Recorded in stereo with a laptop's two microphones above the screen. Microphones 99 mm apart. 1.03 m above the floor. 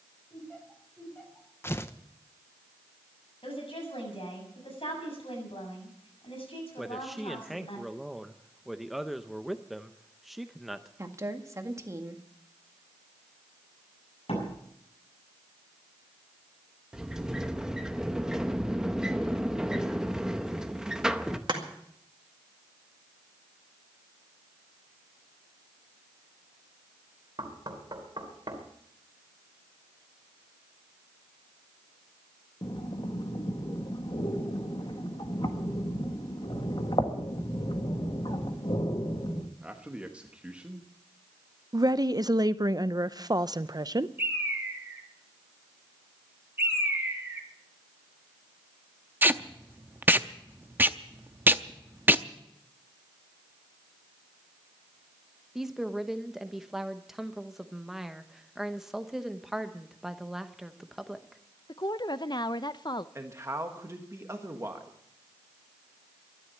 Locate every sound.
0.3 s laughter: 10° left (ahead or behind), 7.5 m
1.6 s tearing paper: 25° left (ahead or behind), 0.7 m
3.4 s a woman speaking: 70° left (ahead or behind), 7 m
6.8 s a man speaking: centre (ahead or behind), 0.5 m
11.0 s a woman speaking: 30° right (ahead or behind), 1.9 m
14.3 s a door slam: 80° left, 7 m
16.9 s a sliding door: 5° right (ahead or behind), 0.7 m
21.5 s chopping: 50° right (ahead or behind), 2 m
27.4 s knocking: 45° right (ahead or behind), 2.5 m
32.6 s breathing: 60° left (ahead or behind), 1.4 m
39.6 s a man speaking: 10° right (ahead or behind), 1.0 m
41.7 s a woman speaking: 40° right (ahead or behind), 0.5 m
44.2 s a bird: 25° right (ahead or behind), 1.7 m
49.2 s tape being pulled: 20° right (ahead or behind), 0.5 m
55.5 s a woman speaking: 5° right (ahead or behind), 0.9 m
61.7 s a woman speaking: 45° left (ahead or behind), 0.5 m
63.1 s a man speaking: 30° right (ahead or behind), 1.5 m